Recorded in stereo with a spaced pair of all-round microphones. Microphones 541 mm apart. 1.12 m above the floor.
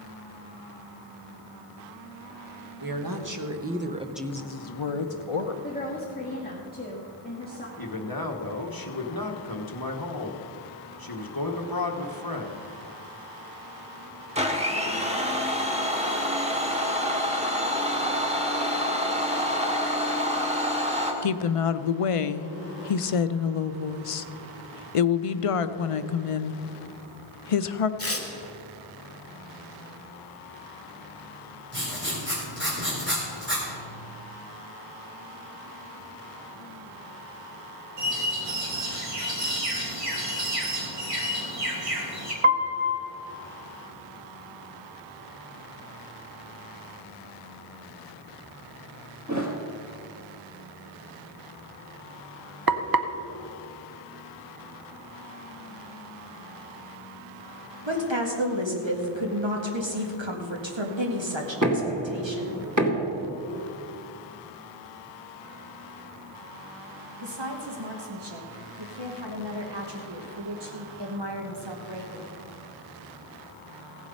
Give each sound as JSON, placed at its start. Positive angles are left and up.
{"t": 2.8, "sound": "a woman speaking", "side_deg": -40, "distance_m": 1.4}
{"t": 5.6, "sound": "a woman speaking", "side_deg": 15, "distance_m": 1.5}
{"t": 7.8, "sound": "a man speaking", "side_deg": 40, "distance_m": 1.2}
{"t": 14.3, "sound": "a blender", "side_deg": -10, "distance_m": 1.3}
{"t": 21.2, "sound": "a woman speaking", "side_deg": 75, "distance_m": 0.6}
{"t": 28.0, "sound": "tearing paper", "side_deg": 25, "distance_m": 1.3}
{"t": 31.7, "sound": "writing", "side_deg": -20, "distance_m": 4.0}
{"t": 38.0, "sound": "a bird", "side_deg": -75, "distance_m": 2.0}
{"t": 42.4, "sound": "a piano", "side_deg": -60, "distance_m": 1.4}
{"t": 49.3, "sound": "a thud", "side_deg": -30, "distance_m": 2.0}
{"t": 52.7, "sound": "frying", "side_deg": -45, "distance_m": 0.7}
{"t": 57.9, "sound": "a woman speaking", "side_deg": -55, "distance_m": 1.8}
{"t": 61.6, "sound": "knocking", "side_deg": -35, "distance_m": 2.0}
{"t": 67.2, "sound": "a woman speaking", "side_deg": -50, "distance_m": 1.5}